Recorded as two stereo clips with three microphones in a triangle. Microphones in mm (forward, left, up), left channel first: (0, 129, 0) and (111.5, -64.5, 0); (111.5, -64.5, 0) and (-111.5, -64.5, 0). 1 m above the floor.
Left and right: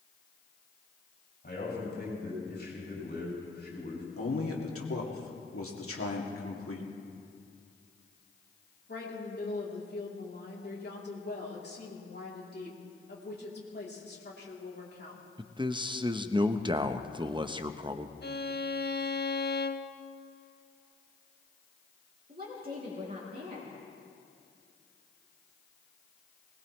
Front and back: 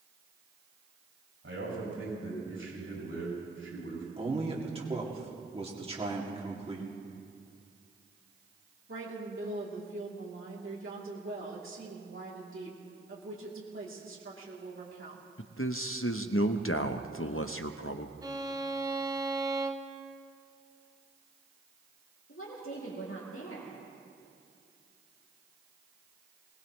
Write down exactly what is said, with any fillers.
I often think that if she had lived, she would have. Only at the twelfth was the triumph complete. Right in the middle of the field malign, there yawns a well exceeding wide and deep, of which its place and structure will recount. But this is no doubt the lesser probable. What if David were not there?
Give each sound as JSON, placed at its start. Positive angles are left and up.
{"t": 1.4, "sound": "a man speaking", "azimuth_deg": 160, "distance_m": 6.5}
{"t": 4.2, "sound": "a man speaking", "azimuth_deg": 115, "distance_m": 2.0}
{"t": 8.9, "sound": "a woman speaking", "azimuth_deg": 160, "distance_m": 3.0}
{"t": 15.4, "sound": "a man speaking", "azimuth_deg": 10, "distance_m": 0.8}
{"t": 18.2, "sound": "a violin", "azimuth_deg": 115, "distance_m": 0.7}
{"t": 22.3, "sound": "a woman speaking", "azimuth_deg": -15, "distance_m": 2.5}